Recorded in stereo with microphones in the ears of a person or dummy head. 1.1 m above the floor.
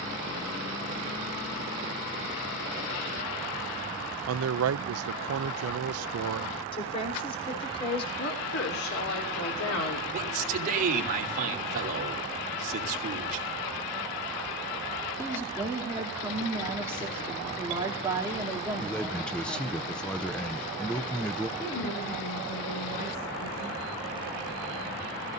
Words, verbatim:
On their right was the corner general store. Sir Francis Pickleface, what purse shall I call down? What's today, my fine fellow? Said Scrooge. There's a grey-haired comely man of sixty, with a large body and a woman. He led me to a seat at the farther end, and opening a door.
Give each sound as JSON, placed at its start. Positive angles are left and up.
{"t": 4.3, "sound": "a man speaking", "side_deg": -70, "distance_m": 0.5}
{"t": 6.7, "sound": "a woman speaking", "side_deg": 35, "distance_m": 4.0}
{"t": 8.2, "sound": "a woman speaking", "side_deg": 70, "distance_m": 3.5}
{"t": 10.1, "sound": "a man speaking", "side_deg": -50, "distance_m": 3.0}
{"t": 15.2, "sound": "a woman speaking", "side_deg": -15, "distance_m": 3.0}
{"t": 18.8, "sound": "a man speaking", "side_deg": 5, "distance_m": 0.5}
{"t": 21.6, "sound": "a woman speaking", "side_deg": 60, "distance_m": 6.5}